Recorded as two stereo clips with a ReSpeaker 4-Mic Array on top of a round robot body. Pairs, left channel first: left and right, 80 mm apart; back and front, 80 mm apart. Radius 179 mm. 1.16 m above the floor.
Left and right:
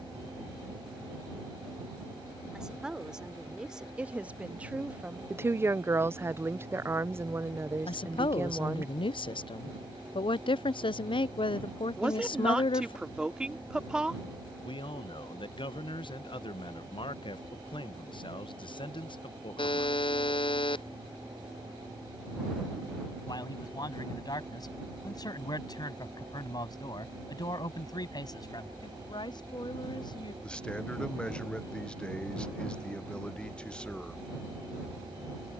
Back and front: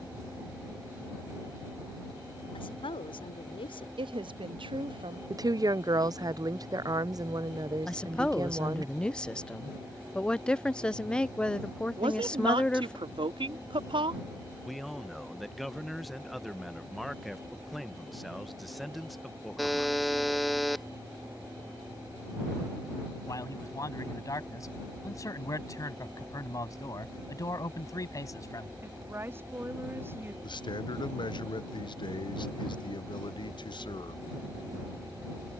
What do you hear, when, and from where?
2.5 s a woman speaking: 170° right
4.0 s a woman speaking: 15° right
5.3 s a woman speaking: 30° right
7.9 s a woman speaking: 100° left
12.0 s a woman speaking: 10° right
14.6 s a man speaking: 90° left
19.6 s a buzzer: 90° left
23.3 s a man speaking: 130° left
28.8 s a woman speaking: 65° left
30.4 s a man speaking: 170° left